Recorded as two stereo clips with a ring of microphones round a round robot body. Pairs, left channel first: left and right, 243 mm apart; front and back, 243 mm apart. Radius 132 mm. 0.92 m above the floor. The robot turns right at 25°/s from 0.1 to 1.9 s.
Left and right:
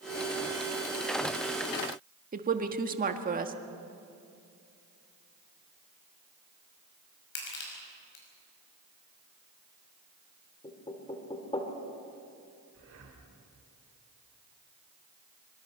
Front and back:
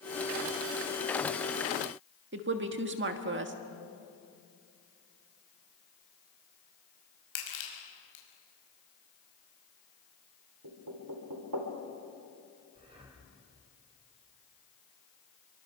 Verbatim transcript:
It would be too smart for us.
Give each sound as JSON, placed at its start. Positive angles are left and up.
{"t": 2.3, "sound": "a woman speaking", "azimuth_deg": -140, "distance_m": 1.6}
{"t": 7.3, "sound": "crushing", "azimuth_deg": 40, "distance_m": 5.5}
{"t": 10.6, "sound": "knocking", "azimuth_deg": 160, "distance_m": 2.5}
{"t": 12.7, "sound": "breathing", "azimuth_deg": -115, "distance_m": 4.0}